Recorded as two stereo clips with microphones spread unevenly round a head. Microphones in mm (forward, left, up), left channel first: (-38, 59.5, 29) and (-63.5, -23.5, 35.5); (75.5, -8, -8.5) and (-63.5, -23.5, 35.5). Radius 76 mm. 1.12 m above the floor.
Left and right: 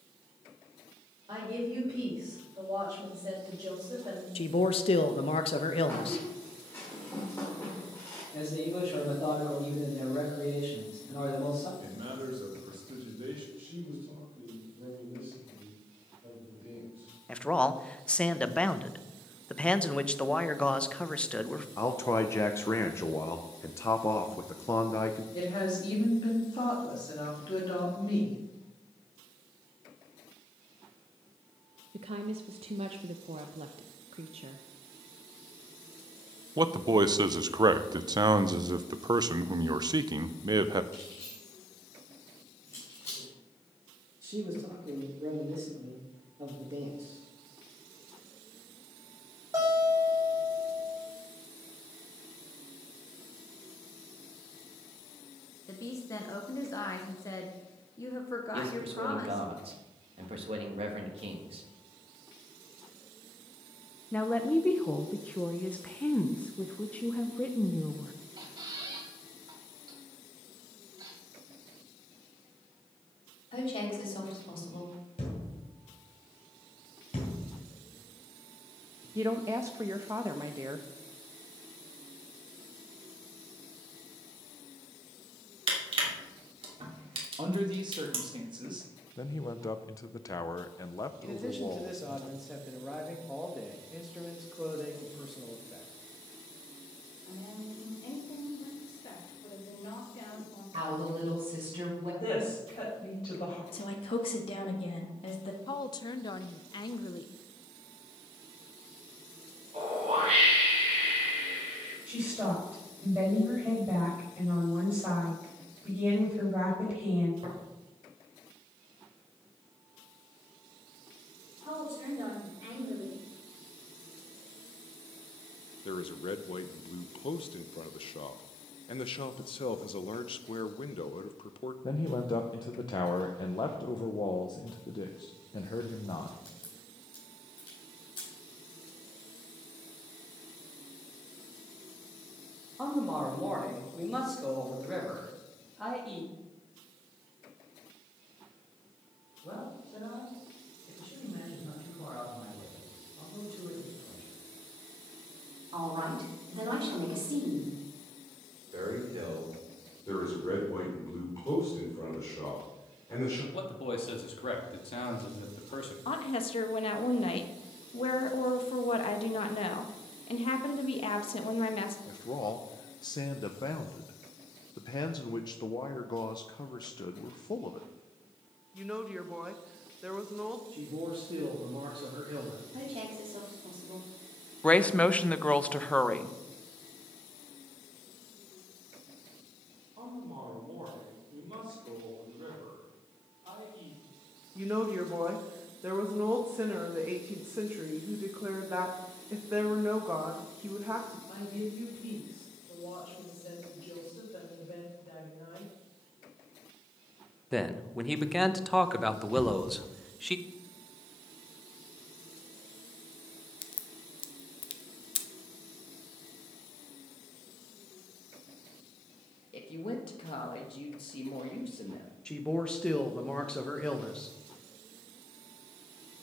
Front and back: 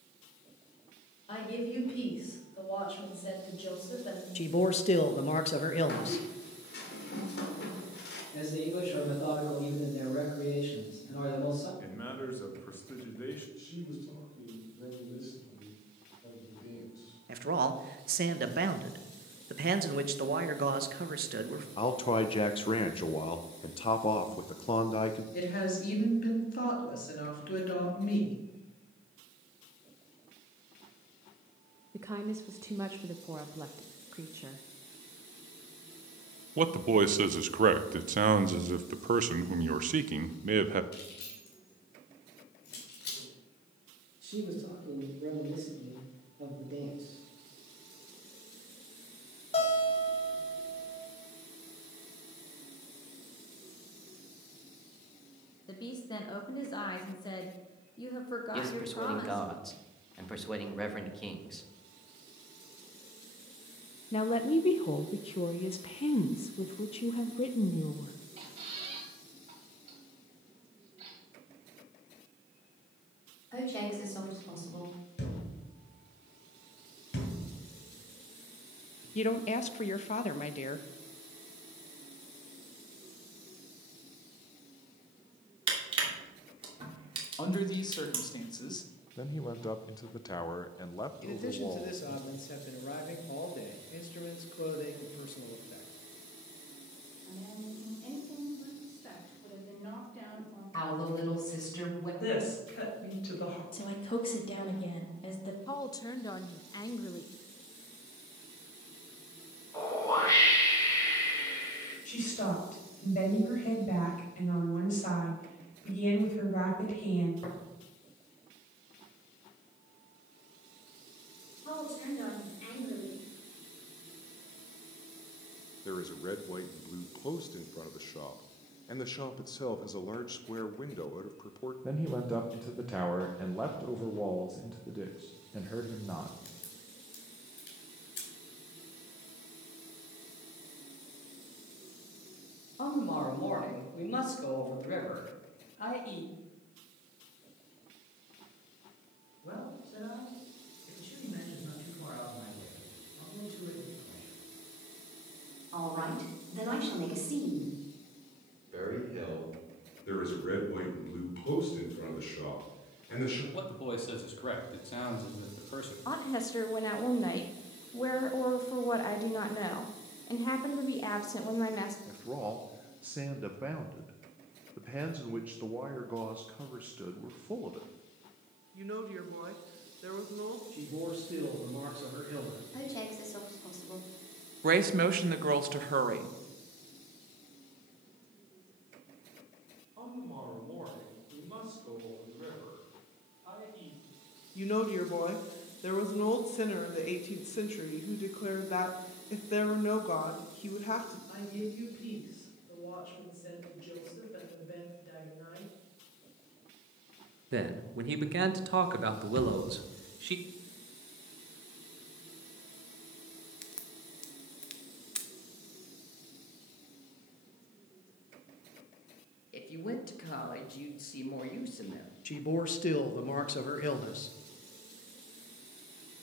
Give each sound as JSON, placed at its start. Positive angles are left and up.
{"t": 1.3, "sound": "a woman speaking", "azimuth_deg": -45, "distance_m": 5.0}
{"t": 4.3, "sound": "a man speaking", "azimuth_deg": 50, "distance_m": 0.7}
{"t": 5.9, "sound": "a squeak", "azimuth_deg": -5, "distance_m": 2.0}
{"t": 8.3, "sound": "a man speaking", "azimuth_deg": 10, "distance_m": 3.0}
{"t": 11.8, "sound": "a man speaking", "azimuth_deg": -65, "distance_m": 1.7}
{"t": 13.6, "sound": "a man speaking", "azimuth_deg": -60, "distance_m": 6.0}
{"t": 17.3, "sound": "a man speaking", "azimuth_deg": 150, "distance_m": 0.8}
{"t": 21.8, "sound": "a man speaking", "azimuth_deg": 25, "distance_m": 0.7}
{"t": 25.3, "sound": "a woman speaking", "azimuth_deg": 25, "distance_m": 3.0}
{"t": 31.9, "sound": "a woman speaking", "azimuth_deg": -100, "distance_m": 0.6}
{"t": 36.6, "sound": "a man speaking", "azimuth_deg": -140, "distance_m": 0.6}
{"t": 40.9, "sound": "keys jangling", "azimuth_deg": 0, "distance_m": 3.0}
{"t": 44.2, "sound": "a man speaking", "azimuth_deg": -140, "distance_m": 2.5}
{"t": 49.5, "sound": "a guitar", "azimuth_deg": -40, "distance_m": 2.5}
{"t": 55.7, "sound": "a woman speaking", "azimuth_deg": 35, "distance_m": 1.0}
{"t": 58.5, "sound": "a man speaking", "azimuth_deg": -80, "distance_m": 1.4}
{"t": 64.1, "sound": "a woman speaking", "azimuth_deg": 5, "distance_m": 0.6}
{"t": 68.4, "sound": "a squeak", "azimuth_deg": -135, "distance_m": 2.5}
{"t": 73.5, "sound": "a woman speaking", "azimuth_deg": 80, "distance_m": 3.5}
{"t": 75.2, "sound": "a thud", "azimuth_deg": 30, "distance_m": 3.0}
{"t": 79.2, "sound": "a woman speaking", "azimuth_deg": -35, "distance_m": 0.7}
{"t": 85.7, "sound": "crushing", "azimuth_deg": -120, "distance_m": 2.5}
{"t": 87.4, "sound": "a man speaking", "azimuth_deg": -55, "distance_m": 1.3}
{"t": 89.2, "sound": "a man speaking", "azimuth_deg": 40, "distance_m": 0.6}
{"t": 91.2, "sound": "a man speaking", "azimuth_deg": -20, "distance_m": 1.3}
{"t": 97.2, "sound": "a woman speaking", "azimuth_deg": 85, "distance_m": 2.5}
{"t": 100.7, "sound": "a woman speaking", "azimuth_deg": -60, "distance_m": 6.5}
{"t": 102.2, "sound": "a woman speaking", "azimuth_deg": 20, "distance_m": 5.5}
{"t": 103.7, "sound": "a woman speaking", "azimuth_deg": 60, "distance_m": 1.8}
{"t": 105.7, "sound": "a woman speaking", "azimuth_deg": 55, "distance_m": 0.7}
{"t": 109.7, "sound": "a whoosh", "azimuth_deg": -70, "distance_m": 2.5}
{"t": 112.0, "sound": "a woman speaking", "azimuth_deg": -30, "distance_m": 5.0}
{"t": 117.4, "sound": "tapping", "azimuth_deg": -55, "distance_m": 4.0}
{"t": 121.6, "sound": "a woman speaking", "azimuth_deg": -40, "distance_m": 5.0}
{"t": 125.8, "sound": "a man speaking", "azimuth_deg": 65, "distance_m": 0.6}
{"t": 131.8, "sound": "a man speaking", "azimuth_deg": 90, "distance_m": 0.8}
{"t": 136.4, "sound": "a crack", "azimuth_deg": 20, "distance_m": 5.5}
{"t": 142.8, "sound": "a man speaking", "azimuth_deg": -15, "distance_m": 2.5}
{"t": 149.4, "sound": "a man speaking", "azimuth_deg": 5, "distance_m": 5.0}
{"t": 155.7, "sound": "a woman speaking", "azimuth_deg": -125, "distance_m": 3.5}
{"t": 158.7, "sound": "a man speaking", "azimuth_deg": -130, "distance_m": 4.0}
{"t": 160.1, "sound": "a man speaking", "azimuth_deg": 5, "distance_m": 3.0}
{"t": 163.5, "sound": "a man speaking", "azimuth_deg": 60, "distance_m": 1.6}
{"t": 166.1, "sound": "a woman speaking", "azimuth_deg": 75, "distance_m": 1.1}
{"t": 172.1, "sound": "a man speaking", "azimuth_deg": 100, "distance_m": 0.7}
{"t": 178.7, "sound": "a woman speaking", "azimuth_deg": 170, "distance_m": 1.2}
{"t": 180.7, "sound": "a man speaking", "azimuth_deg": -130, "distance_m": 1.7}
{"t": 182.7, "sound": "a woman speaking", "azimuth_deg": -60, "distance_m": 2.0}
{"t": 184.6, "sound": "a woman speaking", "azimuth_deg": 145, "distance_m": 0.8}
{"t": 190.0, "sound": "a man speaking", "azimuth_deg": -125, "distance_m": 3.5}
{"t": 194.6, "sound": "a woman speaking", "azimuth_deg": -30, "distance_m": 1.2}
{"t": 201.3, "sound": "a woman speaking", "azimuth_deg": 30, "distance_m": 4.0}
{"t": 207.5, "sound": "a man speaking", "azimuth_deg": 160, "distance_m": 1.0}
{"t": 209.4, "sound": "a thud", "azimuth_deg": -25, "distance_m": 1.2}
{"t": 213.6, "sound": "a crack", "azimuth_deg": 95, "distance_m": 0.8}
{"t": 219.5, "sound": "a woman speaking", "azimuth_deg": 35, "distance_m": 1.1}
{"t": 222.2, "sound": "a man speaking", "azimuth_deg": -5, "distance_m": 0.9}